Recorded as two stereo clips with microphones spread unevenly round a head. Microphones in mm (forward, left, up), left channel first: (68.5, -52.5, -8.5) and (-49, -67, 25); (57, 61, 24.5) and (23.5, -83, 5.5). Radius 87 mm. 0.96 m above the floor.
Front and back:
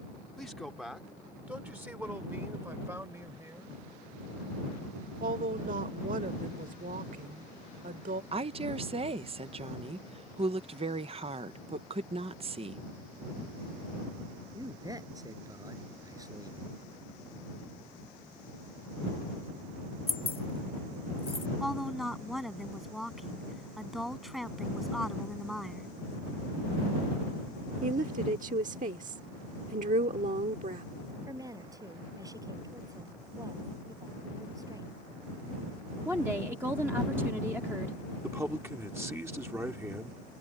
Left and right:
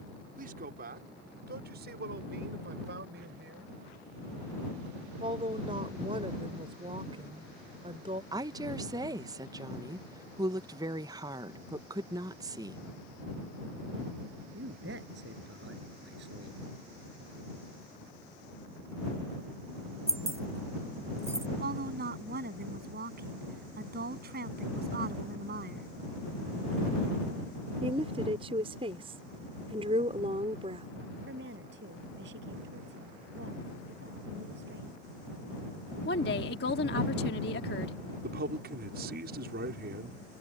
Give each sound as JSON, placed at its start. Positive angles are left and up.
{"t": 0.4, "sound": "a man speaking", "azimuth_deg": -80}
{"t": 5.2, "sound": "a woman speaking", "azimuth_deg": -165}
{"t": 8.3, "sound": "a woman speaking", "azimuth_deg": -145}
{"t": 14.5, "sound": "a man speaking", "azimuth_deg": -115}
{"t": 20.1, "sound": "keys jangling", "azimuth_deg": -30}
{"t": 21.6, "sound": "a woman speaking", "azimuth_deg": -85}
{"t": 27.8, "sound": "a woman speaking", "azimuth_deg": -165}
{"t": 31.3, "sound": "a woman speaking", "azimuth_deg": -115}
{"t": 36.0, "sound": "a woman speaking", "azimuth_deg": 105}
{"t": 38.2, "sound": "a man speaking", "azimuth_deg": -100}